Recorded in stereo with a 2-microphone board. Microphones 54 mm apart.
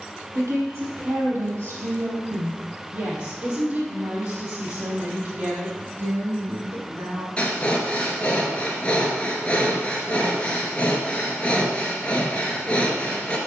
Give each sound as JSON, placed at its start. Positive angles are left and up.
{"t": 0.3, "sound": "a woman speaking", "side_deg": -60, "distance_m": 4.0}
{"t": 2.9, "sound": "a woman speaking", "side_deg": -30, "distance_m": 3.5}
{"t": 5.8, "sound": "a man speaking", "side_deg": -55, "distance_m": 4.5}
{"t": 7.4, "sound": "breathing", "side_deg": 20, "distance_m": 1.9}